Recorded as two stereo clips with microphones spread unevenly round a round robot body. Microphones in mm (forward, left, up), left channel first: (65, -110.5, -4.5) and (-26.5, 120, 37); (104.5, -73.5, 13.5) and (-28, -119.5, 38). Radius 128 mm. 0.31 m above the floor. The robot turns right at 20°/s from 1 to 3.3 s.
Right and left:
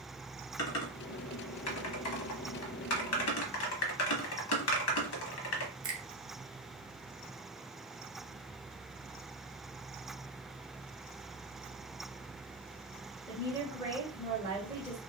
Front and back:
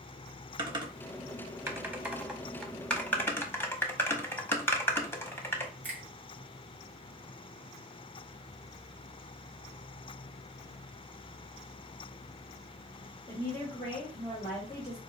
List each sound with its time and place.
0.6 s typing on a keyboard: 100° right, 1.0 m; by 5.7 s 55° right, 1.0 m
5.8 s a finger snap: 110° left, 1.0 m
13.3 s a woman speaking: 25° left, 1.6 m